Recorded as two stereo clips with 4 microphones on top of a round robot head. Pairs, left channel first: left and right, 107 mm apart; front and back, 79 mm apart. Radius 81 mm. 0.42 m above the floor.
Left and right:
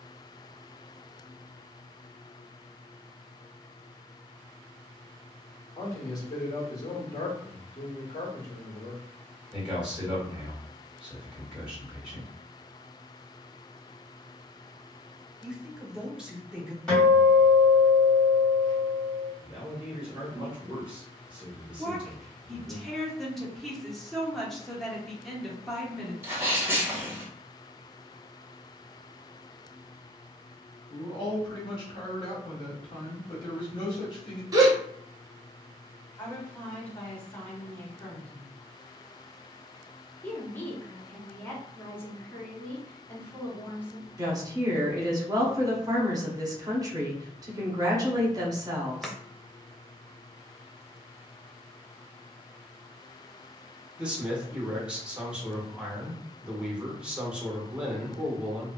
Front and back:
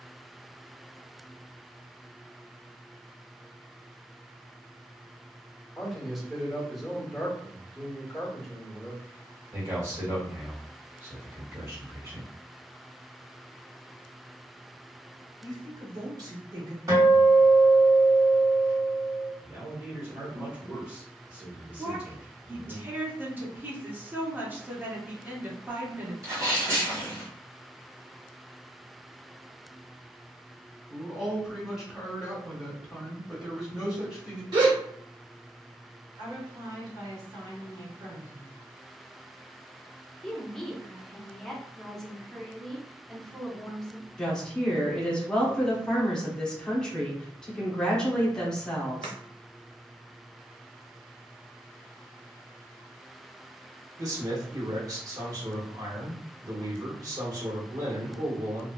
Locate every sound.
5.8 s a man speaking: 95° left, 1.3 m
9.5 s a man speaking: 165° right, 1.6 m
15.4 s a woman speaking: 170° right, 1.1 m
16.9 s a guitar: 170° left, 1.9 m
19.4 s a man speaking: 150° right, 1.2 m
21.8 s a woman speaking: straight behind, 0.8 m
26.2 s a sneeze: 150° right, 1.6 m
30.9 s a man speaking: 100° left, 1.3 m
34.5 s a gasp: 145° right, 0.8 m
36.2 s a woman speaking: 165° left, 1.7 m
40.2 s a woman speaking: 75° left, 0.8 m
44.2 s a woman speaking: 75° right, 0.9 m
49.0 s chopping: 175° left, 0.6 m
54.0 s a man speaking: 165° right, 1.0 m